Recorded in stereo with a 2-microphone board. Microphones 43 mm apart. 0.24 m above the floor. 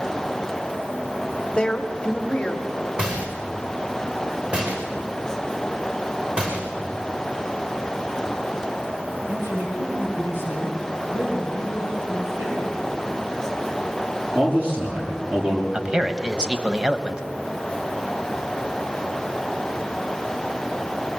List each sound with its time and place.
1.5 s a woman speaking: 25° left (ahead or behind), 1.2 m; by 2.9 s 20° left (ahead or behind), 1.7 m
3.0 s a rattle: 30° right (ahead or behind), 5 m
9.3 s a man speaking: 75° right (ahead or behind), 7.5 m
14.3 s a man speaking: 45° right (ahead or behind), 6 m
15.7 s a man speaking: 20° right (ahead or behind), 1.0 m